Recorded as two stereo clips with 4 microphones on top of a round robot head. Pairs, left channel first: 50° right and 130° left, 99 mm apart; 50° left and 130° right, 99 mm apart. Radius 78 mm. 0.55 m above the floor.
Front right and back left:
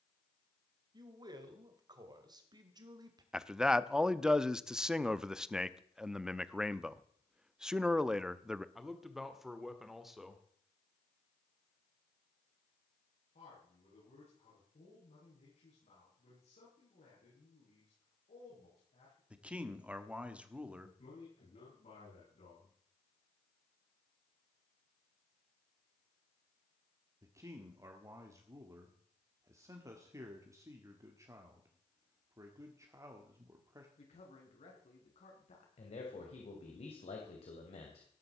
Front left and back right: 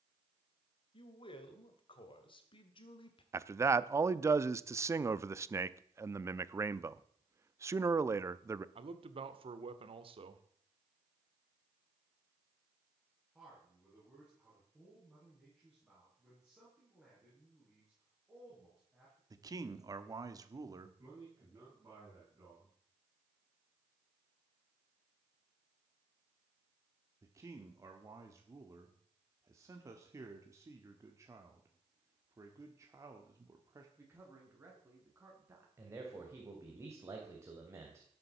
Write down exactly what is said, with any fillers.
You will, of course, be duly paid. After that, all he does is to sing over the snake and the mimic rainbow. Sooner or later, the... I looked about for a weapon also. Pardon were the words out of Old Mother Nature's mouth when something landed in the leaves almost at the... The king, our wise ruler... Money cannot buy that dog. The king, our wise ruler, has sent us here to see your good child. For a good child is more precious... Recovering directly, the cart back... And therefore he will be least likely to lament...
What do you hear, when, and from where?
0.9 s a man speaking: 80° left, 2.5 m
3.3 s a man speaking: 150° right, 0.7 m
8.8 s a man speaking: 145° right, 1.6 m
13.3 s a man speaking: 45° right, 8 m
19.3 s a man speaking: 155° right, 1.5 m
21.0 s a man speaking: 70° right, 8.5 m
27.2 s a man speaking: straight behind, 1.7 m
34.0 s a man speaking: 60° right, 5.5 m
35.8 s a man speaking: 70° right, 3 m